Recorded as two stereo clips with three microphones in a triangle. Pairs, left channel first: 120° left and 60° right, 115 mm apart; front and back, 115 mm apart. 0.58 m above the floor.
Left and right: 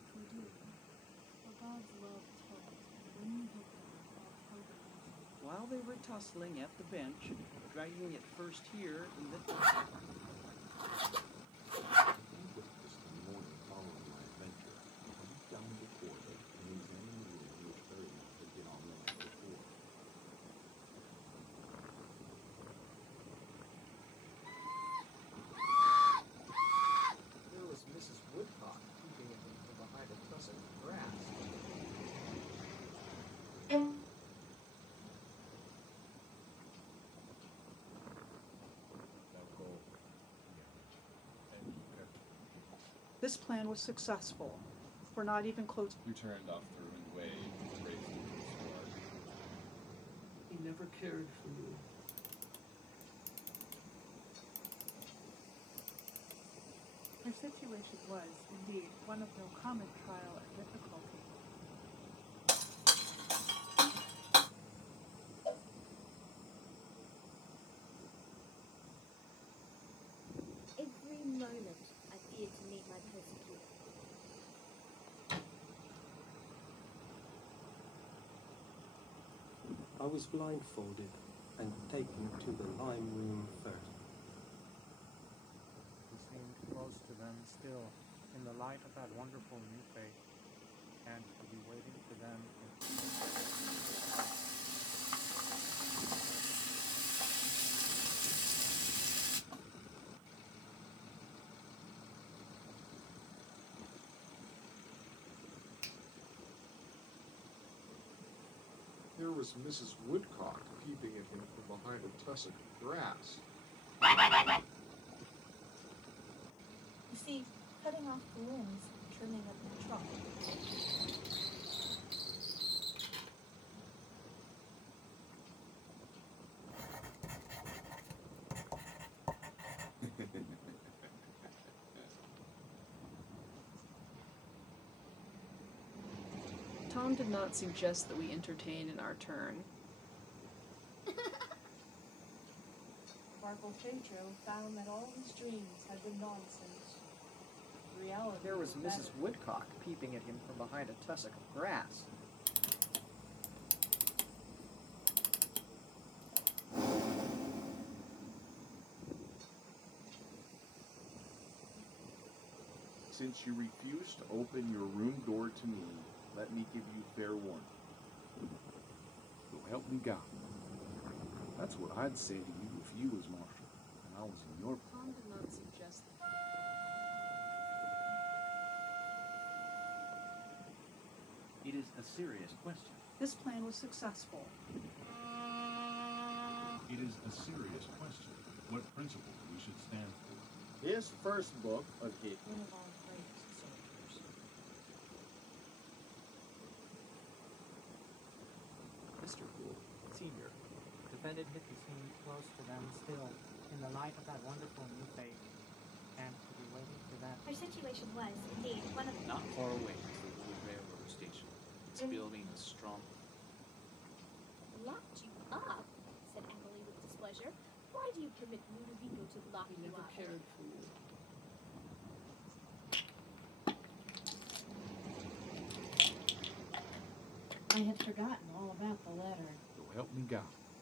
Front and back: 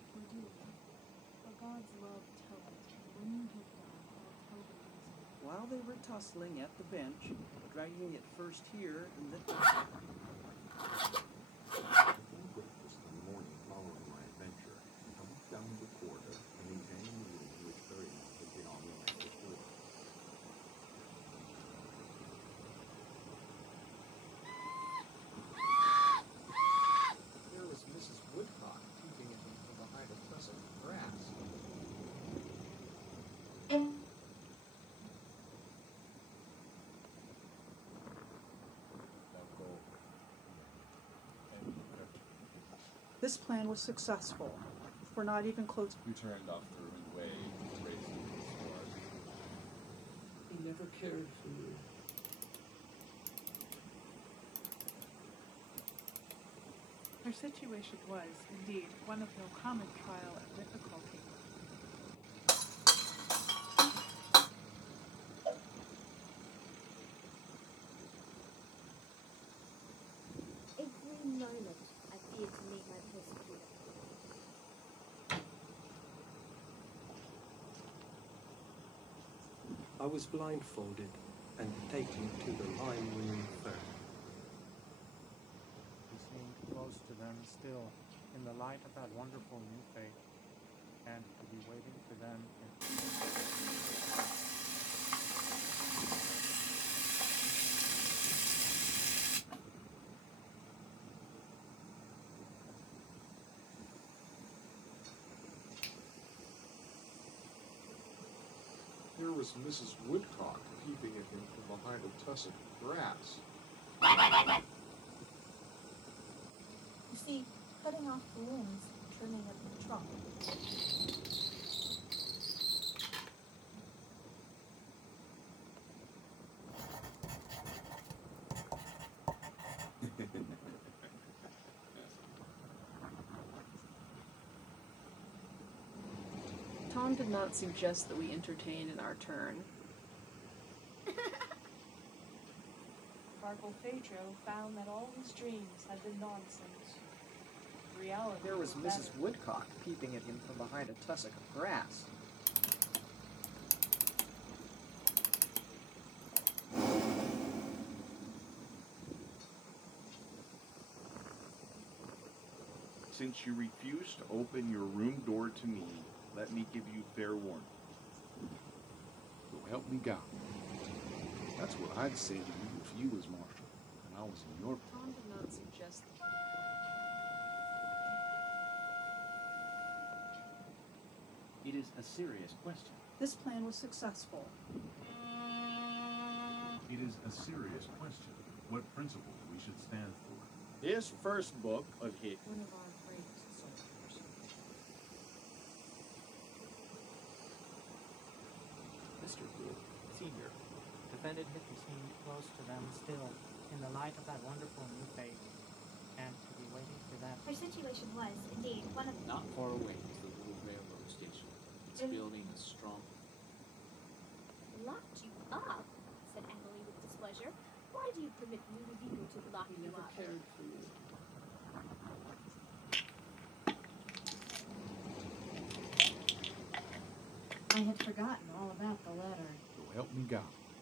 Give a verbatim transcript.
We do. For God's love tells us, when you have done, I'll tell the reason. While they were tussling at the bench, dragging it first here and then... Breakfast in the morning following my adventure, I looked down the recorder and examined the room in which Ferdinand had been on the night before. There was Missus Woodcock peeping at him from behind a truss of grass. This plan was successful, for not even close. We turned off the ruined way and raised his sword. He never cared for you. Her situation was, indeed, one of no common trial and difficulty. Every moment I feared to meet my persecutor. I was blindfolded and taken to the lime room first. He seemed close to them still, in the light of that wonderful new faith, and to be waiting for them in... There was Missus Woodcock peeping at him from behind a tussock of grass. You see, cutting off the limbs, trimming at the trunk. Tom did not suggest that we entertain in our turn. Barkilphedro found that all his dreams had been nonsense. Reality. There was Missus Better. Woodcock peeping at him from behind a tussock of grass. Since you refuse to open your room door to me, let me give you fair warning. So help me God. That's what I'd say to you if you was Marshal, and I was in your... Tom did not suggest that... It is a serious question. This plan was successful. It is a serious question. What principles we should stand for. His first book of his... One of our greatest soldiers. Mister Gould, Senior, defended Hippie seemed close to them still, in the light of that wonderful new faith, and to be waiting for that. Her situation was, indeed, one of... Not far away is the little railroad station. Its building is strong. Locked you up, said Emily with displeasure. Why do you permit Ludovico to lock he you up? He never cared for you. I had forgotten all about the letter. So help me God.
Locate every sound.
0.1 s a woman speaking: 55° right, 2 m
5.4 s a woman speaking: 40° left, 0.7 m
9.5 s a zipper: 35° right, 0.7 m
12.2 s a man speaking: 70° right, 1.5 m
19.1 s a dropped coin: 165° right, 0.6 m
24.4 s a scream: 105° right, 1.5 m
27.5 s a man speaking: 10° right, 1.8 m
33.7 s a violin: 35° right, 1.7 m
39.3 s a man speaking: 30° right, 2.0 m
43.2 s a woman speaking: 170° right, 0.7 m
46.0 s a man speaking: 55° right, 1.9 m
50.5 s a woman speaking: 20° left, 2 m
52.1 s a camera shutter: 120° right, 0.7 m
57.2 s a woman speaking: 85° right, 0.7 m
62.5 s breaking glass: 55° right, 1.3 m
65.5 s a cowbell: 150° left, 0.6 m
70.8 s a woman speaking: 50° left, 1.3 m
75.3 s a door slam: 100° right, 1.8 m
80.0 s a man speaking: 95° left, 0.9 m
86.1 s a man speaking: 30° right, 0.6 m
92.8 s frying: 105° right, 1.3 m
99.5 s a splash: 75° right, 1.4 m
105.8 s a finger snap: 55° right, 0.5 m
109.2 s a man speaking: 30° right, 1.6 m
114.0 s a bird: 40° left, 0.7 m
117.1 s a woman speaking: 50° right, 2 m
120.4 s cutlery clinking: 90° right, 0.9 m
126.7 s writing: 125° right, 0.8 m
130.0 s laughter: 35° right, 1.1 m
136.9 s a woman speaking: 35° left, 0.9 m
141.1 s laughter: 120° left, 0.8 m
143.4 s a woman speaking: 100° left, 1.4 m
148.4 s a man speaking: 10° right, 0.9 m
152.5 s a camera shutter: 50° right, 0.5 m
156.7 s breathing: 100° right, 1.6 m
163.1 s a man speaking: 70° right, 0.7 m
169.5 s a man speaking: 110° left, 0.6 m
174.9 s a woman speaking: 85° right, 1.3 m
176.2 s a flute: 45° right, 0.7 m
181.6 s a man speaking: 10° left, 0.9 m
183.2 s a woman speaking: 40° left, 1.5 m
185.0 s a violin: 15° right, 1.1 m
186.9 s a man speaking: 55° right, 2 m
190.8 s a man speaking: 90° right, 0.7 m
192.4 s a woman speaking: 50° right, 2 m
199.2 s a man speaking: 115° right, 0.8 m
201.7 s a man speaking: 90° right, 1.1 m
207.5 s a woman speaking: 40° left, 2 m
209.3 s a man speaking: 25° left, 1.0 m
212.0 s a violin: 40° left, 1.1 m
214.7 s a woman speaking: 70° right, 1.4 m
219.7 s a woman speaking: 40° right, 1.9 m
222.9 s a rattle: 80° left, 0.6 m
227.7 s a woman speaking: 55° right, 2 m
229.8 s a man speaking: 130° right, 0.8 m